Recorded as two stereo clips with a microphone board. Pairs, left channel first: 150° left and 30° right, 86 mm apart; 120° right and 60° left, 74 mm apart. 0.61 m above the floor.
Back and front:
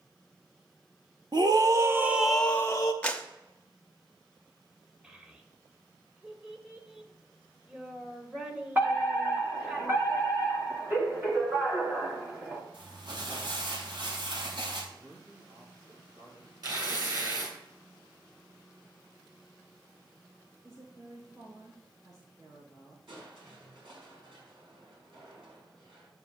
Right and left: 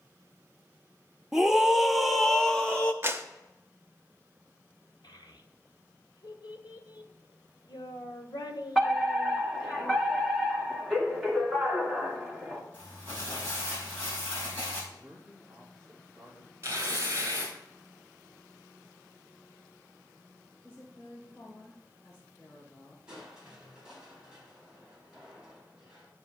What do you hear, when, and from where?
1.3 s a scream: 20° right, 0.9 m; by 2.9 s 165° left, 0.7 m
3.0 s a clap: 85° left, 0.7 m
5.0 s a child speaking: 110° right, 1.6 m
8.8 s a fire alarm: 30° right, 1.6 m
12.7 s crumpling: 55° right, 5 m
14.9 s a man speaking: 35° right, 5 m
16.6 s tearing paper: 10° left, 3 m
20.6 s a woman speaking: 60° right, 3 m
23.1 s crushing: 20° right, 4 m